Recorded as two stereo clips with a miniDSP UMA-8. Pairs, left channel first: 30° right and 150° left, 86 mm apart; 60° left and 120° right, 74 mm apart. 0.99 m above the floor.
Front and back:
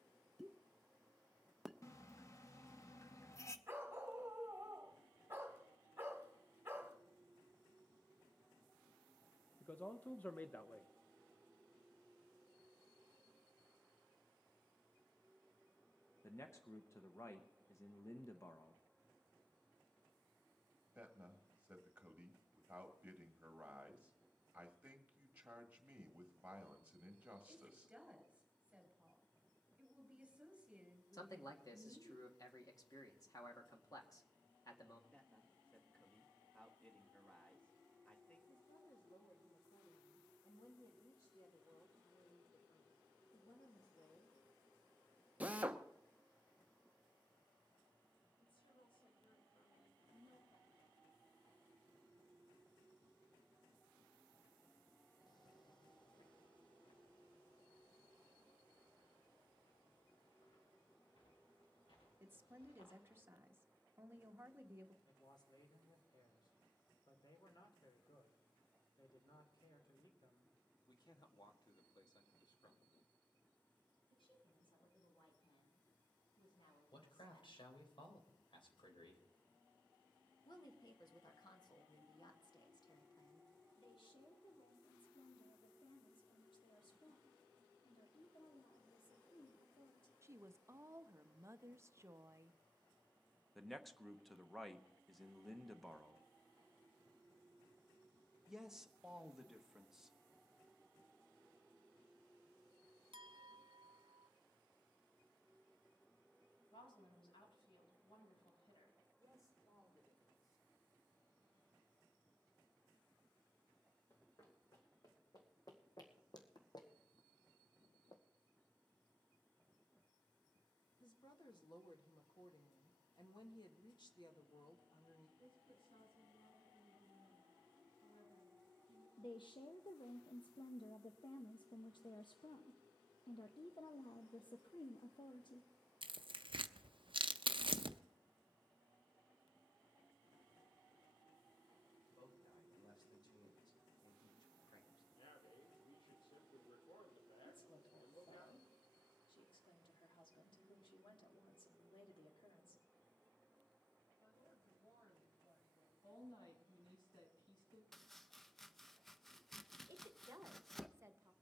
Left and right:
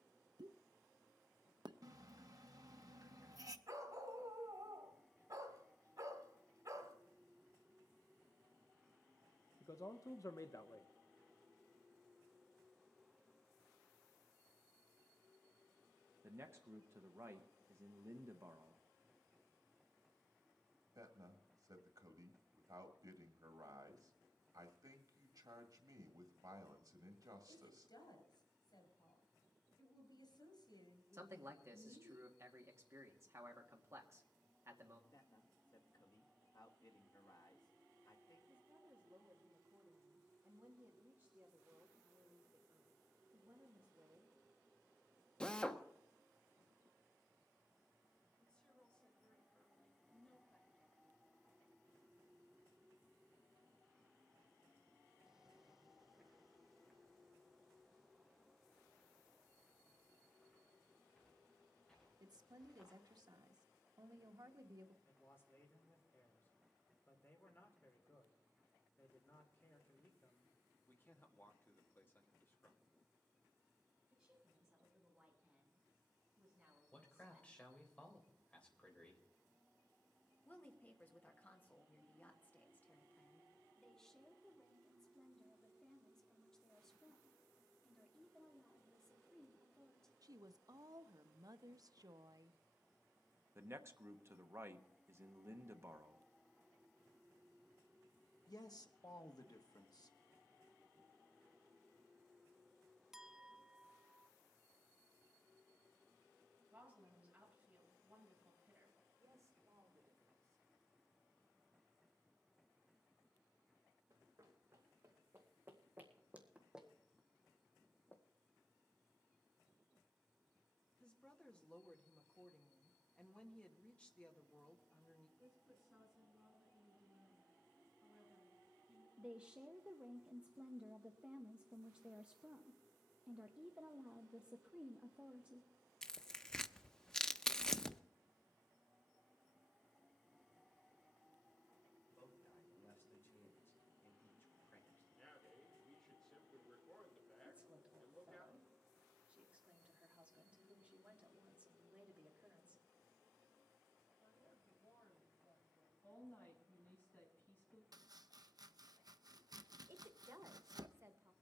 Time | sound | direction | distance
0.4 | a pop | 125° right | 0.5 m
1.8 | a running tap | 85° right | 0.7 m
3.7 | a dog barking | 145° right | 1.5 m
9.6 | a man speaking | 35° left | 0.6 m
16.2 | a man speaking | 80° right | 0.9 m
20.9 | a man speaking | 135° right | 2.0 m
27.5 | a woman speaking | 70° left | 5 m
31.1 | a man speaking | 75° right | 2.0 m
35.1 | a man speaking | 45° left | 1.7 m
38.5 | a woman speaking | 60° right | 1.7 m
45.4 | a drill | 115° left | 0.8 m
48.4 | a woman speaking | 15° right | 3.5 m
55.3 | footsteps | 40° right | 1.6 m
62.2 | a woman speaking | 145° right | 1.0 m
65.0 | a man speaking | 5° left | 3 m
70.9 | a man speaking | 5° left | 1.5 m
74.1 | a woman speaking | 35° right | 8.5 m
76.9 | a man speaking | 10° right | 3.5 m
80.5 | a woman speaking | 5° right | 1.4 m
83.8 | a woman speaking | 20° right | 2.5 m
90.2 | a woman speaking | 150° right | 0.6 m
93.5 | a man speaking | 115° right | 0.9 m
98.5 | a man speaking | 65° left | 1.1 m
103.1 | a clink | 155° left | 0.6 m
106.7 | a woman speaking | 50° right | 5.5 m
109.2 | a man speaking | 70° right | 4 m
114.1 | running footsteps | 80° right | 3 m
121.0 | a woman speaking | 10° right | 1.6 m
125.4 | a woman speaking | 30° right | 8 m
129.2 | a woman speaking | 45° right | 0.7 m
136.0 | tearing paper | 140° left | 0.5 m
142.2 | a man speaking | straight ahead | 3.5 m
145.2 | a man speaking | 20° right | 3 m
147.4 | a woman speaking | 50° right | 1.7 m
154.2 | a woman speaking | 20° left | 5 m
156.0 | a woman speaking | straight ahead | 6 m
157.9 | chopping | 115° right | 0.6 m
159.9 | a woman speaking | 160° right | 1.1 m